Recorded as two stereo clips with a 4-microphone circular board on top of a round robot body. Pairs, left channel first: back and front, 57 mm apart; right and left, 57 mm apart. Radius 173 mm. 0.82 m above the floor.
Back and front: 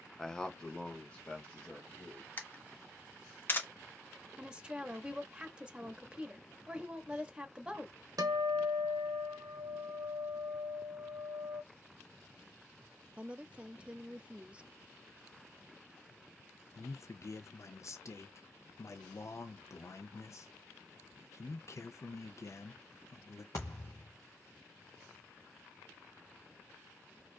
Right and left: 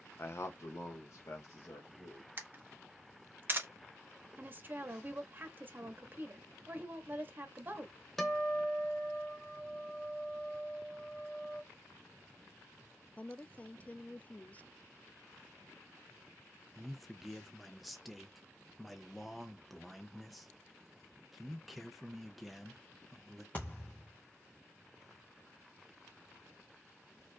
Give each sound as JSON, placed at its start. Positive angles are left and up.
{"t": 0.2, "sound": "a man speaking", "azimuth_deg": -105, "distance_m": 0.6}
{"t": 2.4, "sound": "a camera shutter", "azimuth_deg": 135, "distance_m": 1.1}
{"t": 4.4, "sound": "a woman speaking", "azimuth_deg": 65, "distance_m": 1.1}
{"t": 8.2, "sound": "a guitar", "azimuth_deg": -5, "distance_m": 0.6}
{"t": 13.2, "sound": "a woman speaking", "azimuth_deg": -55, "distance_m": 0.5}
{"t": 16.8, "sound": "a man speaking", "azimuth_deg": 180, "distance_m": 0.6}
{"t": 23.5, "sound": "a thud", "azimuth_deg": -150, "distance_m": 0.5}